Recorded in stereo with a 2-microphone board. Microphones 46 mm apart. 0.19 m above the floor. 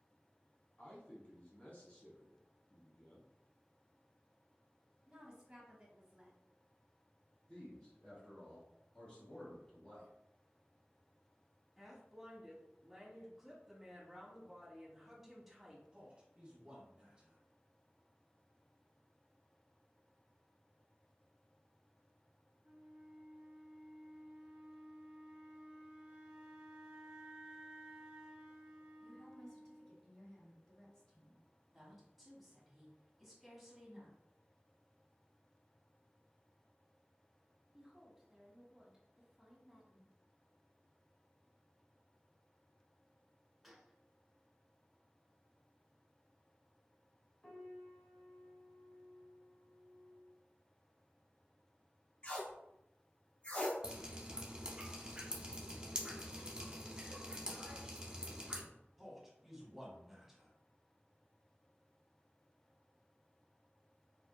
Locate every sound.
0.8 s a man speaking: 35° left (ahead or behind), 1.4 m
5.1 s a woman speaking: 15° right (ahead or behind), 1.0 m
7.5 s a man speaking: 20° left (ahead or behind), 1.6 m
11.8 s a woman speaking: 5° right (ahead or behind), 1.0 m
15.9 s a man speaking: 25° right (ahead or behind), 1.4 m
22.6 s a flute: 20° right (ahead or behind), 0.8 m
29.0 s a woman speaking: 20° left (ahead or behind), 1.6 m
31.7 s a woman speaking: centre (ahead or behind), 1.4 m
37.7 s a woman speaking: 10° right (ahead or behind), 1.0 m
43.6 s a gunshot: 5° right (ahead or behind), 0.6 m
47.4 s a piano: 30° left (ahead or behind), 0.8 m
52.2 s tape being pulled: 30° left (ahead or behind), 0.7 m
53.8 s dripping: 20° right (ahead or behind), 0.7 m
59.0 s a man speaking: 5° right (ahead or behind), 1.1 m